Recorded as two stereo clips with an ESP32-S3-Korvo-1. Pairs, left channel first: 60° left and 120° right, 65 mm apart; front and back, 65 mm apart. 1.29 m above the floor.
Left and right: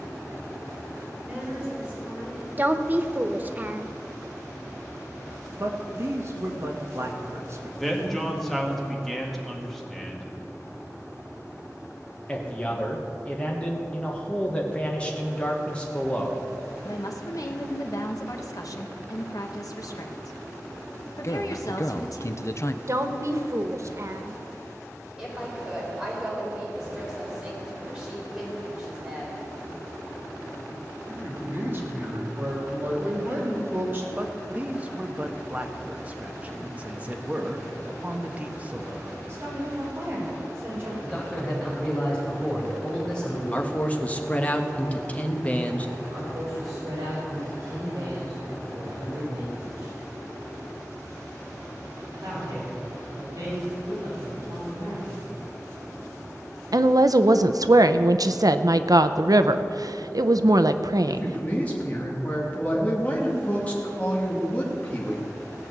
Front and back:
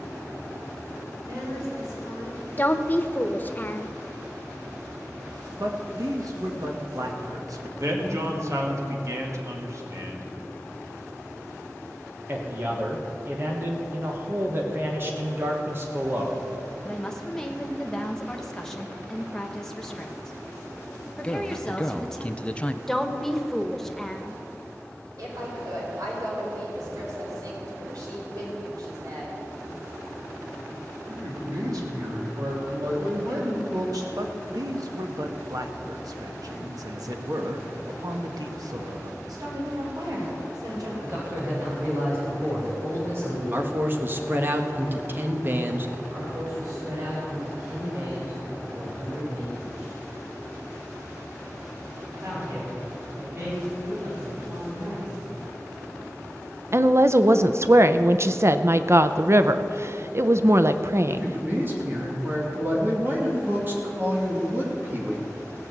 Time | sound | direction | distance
1.2 | a woman speaking | 165° left | 5.5 m
2.6 | a woman speaking | 60° right | 0.9 m
5.6 | a man speaking | 165° right | 2.0 m
7.8 | a man speaking | 145° left | 2 m
12.3 | a man speaking | 130° left | 1.5 m
16.9 | a woman speaking | 80° left | 1.1 m
21.2 | a man speaking | 65° left | 0.6 m
22.9 | a woman speaking | 85° right | 1.0 m
25.2 | a woman speaking | 160° left | 5 m
31.1 | a man speaking | 175° right | 3 m
34.1 | a man speaking | 170° left | 1.3 m
39.3 | a woman speaking | 175° right | 5 m
41.0 | a man speaking | 135° left | 4.5 m
43.5 | a man speaking | 125° left | 1.2 m
46.1 | a man speaking | 150° right | 4.5 m
52.1 | a man speaking | 140° right | 4.5 m
56.7 | a woman speaking | 135° right | 0.5 m
61.1 | a man speaking | 125° left | 2.5 m